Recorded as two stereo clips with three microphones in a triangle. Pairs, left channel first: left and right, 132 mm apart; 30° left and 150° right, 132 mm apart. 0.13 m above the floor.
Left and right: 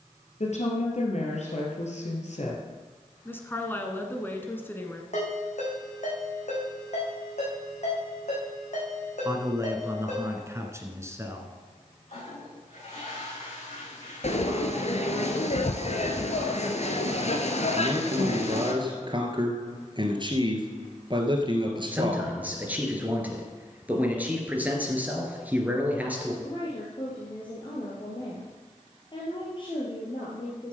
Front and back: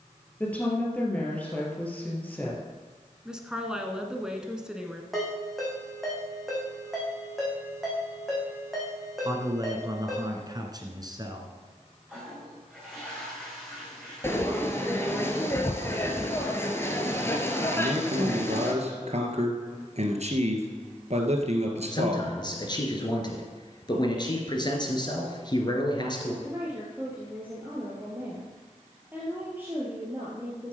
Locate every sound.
0.4 s a woman speaking: 110° left, 3 m
3.2 s a woman speaking: 135° left, 1.6 m
5.1 s a ringtone: 120° left, 5 m
9.2 s a man speaking: 135° right, 1.8 m
12.1 s a toilet flushing: 125° left, 6.5 m
14.2 s frying: 100° left, 1.5 m
17.7 s a man speaking: 135° right, 2 m
21.9 s a man speaking: 15° right, 2.5 m
26.4 s a woman speaking: 135° left, 2.5 m